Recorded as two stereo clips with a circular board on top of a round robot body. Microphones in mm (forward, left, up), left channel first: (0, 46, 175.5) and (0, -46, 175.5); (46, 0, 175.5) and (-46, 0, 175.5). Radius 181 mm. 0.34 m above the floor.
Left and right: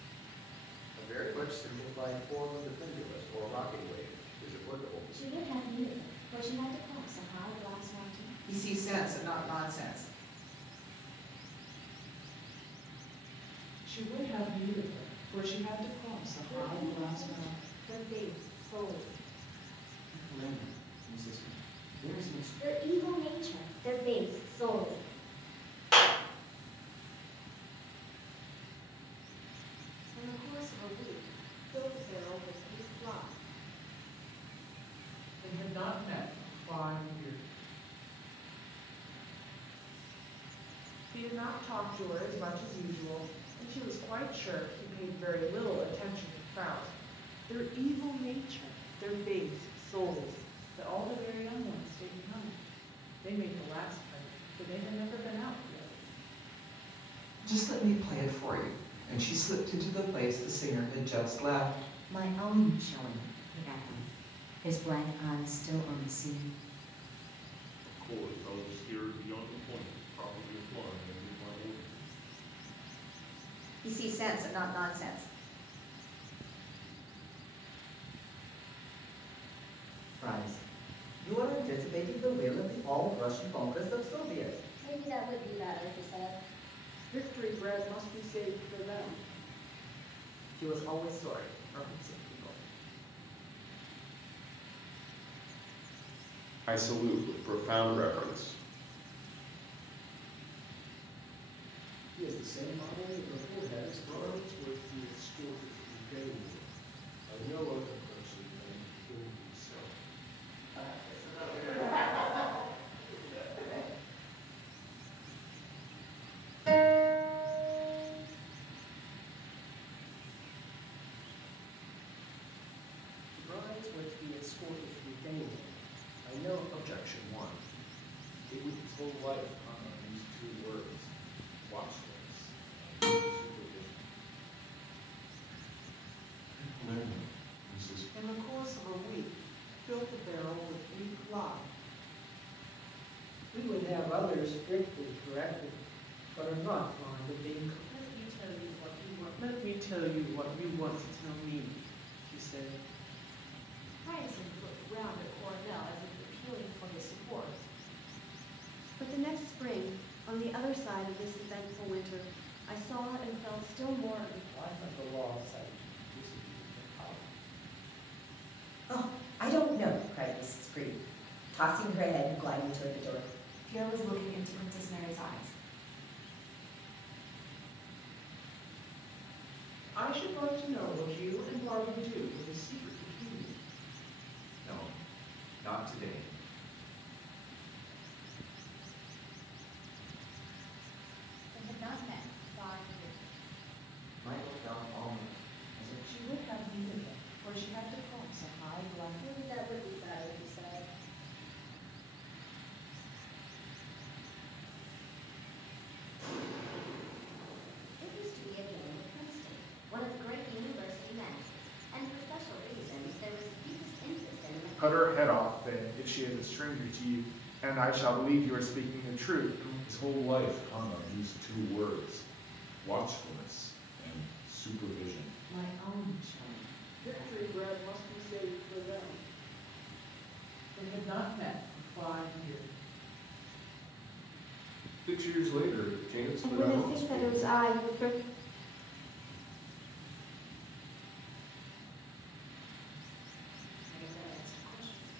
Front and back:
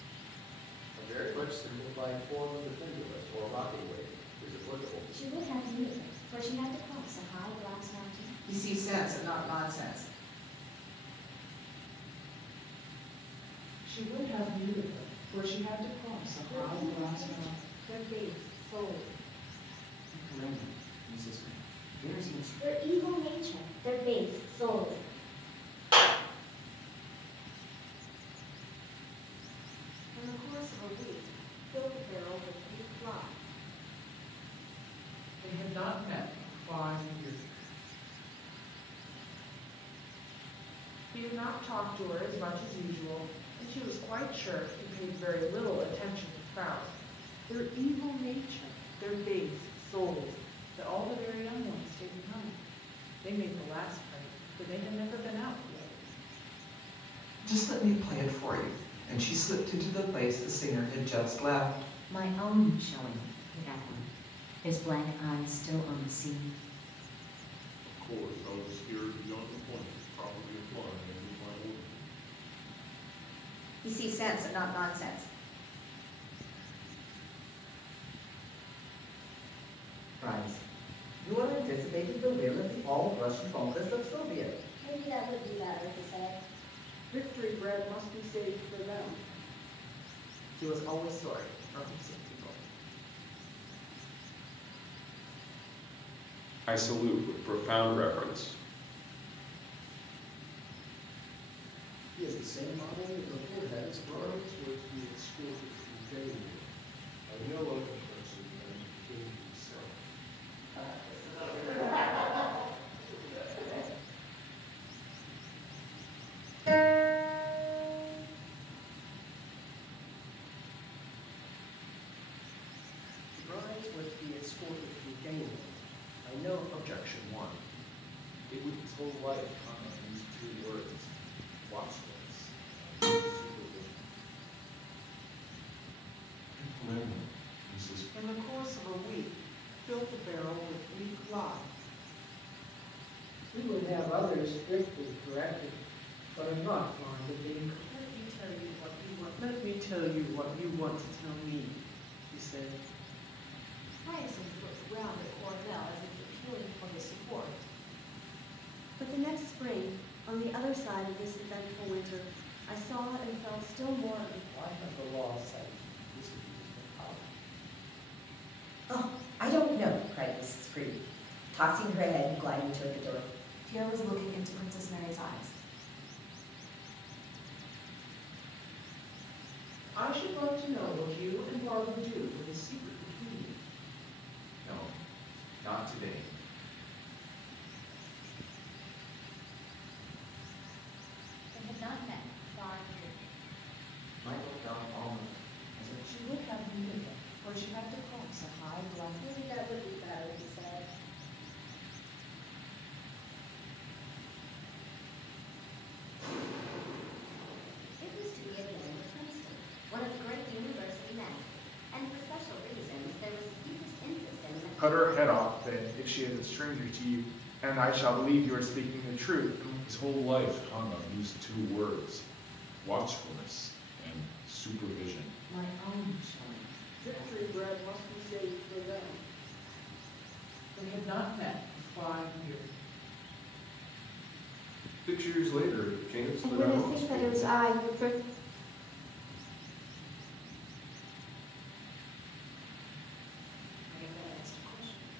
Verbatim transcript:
A very much simplified form of the pendulum or rocking wave is applicable. She would have to use it, for she had to cross a high glass mountain. You see sense and not nonsense. She would have need of it, for she had to cross a high glass mountain. Her face cold. Helena, Missus Smith, there's Miss... Their evil nature, their base soul. In the course of a week, Phil Carroll would meet Fly. They had not met for five years. He did not talk to her as much as usual, and she was quite sure he paid very little attention to Prout. Their evil nature, their base souls, that all the very young ones stayed behind. They made the last party, but they had never been out yet. Just let me play it for you. And she slipped into the place the singer had just left. My own showing, he echoed, his black eyes still on the scene. Of course, I was scared beyond the point of properly applying any of my orders. You see sense and not nonsense. Price, you are anticipating the will of the all-Russian Congress of Soviets. Maybe that would be better to say. Victory bread must be saved for them. She was always sorry for homesick people. I salute with profound reverence. He has the same eye and the forehead as Burns was the extorted from Gaylord. A no other person than the king himself. Burns was the extorted from Gaylord. I know objection one. It would his whole life hung on these two words. Watchfulness and supervision. In the course of a week, Phil the Barrel would meet Fly. We would have others strictly corrected, but I'm not fond of being corrected. Let me tell you what you want. Let me tell you what you want to tell me, she said. Hyacinth looked round at Cornell as if appealing for his support. But the next spring, on the other side of this eventful winter, I saw and felt still more of it. Why have the law cited disabuse the power? Oh, I don't know, cried Missus Creed, tossing her head and gliding toward the door. Pierre was looking into Princess Mary's eyes. I should like to know what you and Barbara do with a secret between you. No, not today. They had not met for five years. Michael felt almost as if she would have needed him, for she had to cross a high glass. Maybe that would be better, he said. It was to be again with Princeton, one of the great university men, and for special reasons there was the deepest interest in the... Cut her head off, then, if she is a stranger to you, and I shall believe you are speaking the truth. His whole life hung on these two words, watchfulness and supervision. My own child. Victory bread must be saved for them. They had not met for five years. Six years later, the king had split out. And when I think that it was I who first...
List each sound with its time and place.
1.0 s a man speaking: 175° left, 1.2 m
5.1 s a woman speaking: 95° right, 1.0 m
8.5 s a woman speaking: 170° right, 1.9 m
13.9 s a woman speaking: straight behind, 1.6 m
16.5 s a woman speaking: 155° left, 1.9 m
20.1 s a man speaking: 50° right, 1.0 m
22.6 s a woman speaking: 175° left, 1.7 m
25.9 s a clap: 175° left, 1.8 m
30.1 s a woman speaking: 120° right, 1.2 m
35.4 s a woman speaking: 150° right, 1.9 m
41.1 s a woman speaking: 55° right, 0.9 m
47.5 s a woman speaking: 15° right, 0.8 m
50.8 s a woman speaking: 100° right, 1.2 m
57.4 s a woman speaking: 75° right, 2.0 m
62.1 s a woman speaking: 60° right, 1.0 m
67.8 s a man speaking: 25° left, 1.0 m
73.8 s a woman speaking: 45° right, 0.9 m
80.2 s a man speaking: 170° left, 1.4 m
84.8 s a woman speaking: 15° right, 1.7 m
87.1 s a woman speaking: 170° left, 0.8 m
90.6 s a man speaking: 35° left, 1.1 m
96.7 s a man speaking: 75° right, 0.9 m
102.2 s a man speaking: 95° right, 1.1 m
103.9 s a man speaking: straight behind, 1.1 m
110.8 s laughter: 175° left, 1.1 m
116.7 s a guitar: 175° right, 1.8 m
123.4 s a man speaking: 70° right, 0.9 m
126.7 s a man speaking: 65° left, 0.9 m
128.8 s a man speaking: 140° left, 1.1 m
133.0 s a guitar: straight behind, 1.5 m
136.6 s a man speaking: 25° right, 1.3 m
138.1 s a woman speaking: 100° right, 1.0 m
143.5 s a man speaking: 5° right, 1.1 m
147.9 s a woman speaking: 90° right, 1.8 m
149.4 s a woman speaking: 135° right, 1.0 m
154.1 s a woman speaking: 30° left, 1.0 m
159.0 s a woman speaking: 160° right, 0.8 m
164.5 s a man speaking: 30° left, 0.9 m
168.9 s a woman speaking: 135° left, 1.2 m
173.7 s a woman speaking: 35° left, 1.0 m
179.9 s a woman speaking: 165° left, 1.7 m
184.6 s a man speaking: 170° left, 2.0 m
191.5 s a woman speaking: 70° right, 1.4 m
194.2 s a man speaking: 45° right, 1.7 m
196.0 s a woman speaking: 35° left, 0.9 m
199.2 s a woman speaking: 55° right, 1.4 m
206.2 s an explosion: 150° right, 1.8 m
208.0 s a woman speaking: 55° right, 1.1 m
214.8 s a man speaking: 130° right, 1.0 m
219.9 s a man speaking: 90° left, 1.0 m
225.5 s a woman speaking: 50° right, 1.4 m
227.0 s a woman speaking: 65° right, 1.4 m
230.8 s a woman speaking: 55° right, 1.3 m
235.1 s a man speaking: 70° right, 1.1 m
236.4 s a woman speaking: 145° left, 0.9 m
243.9 s a woman speaking: 160° left, 1.2 m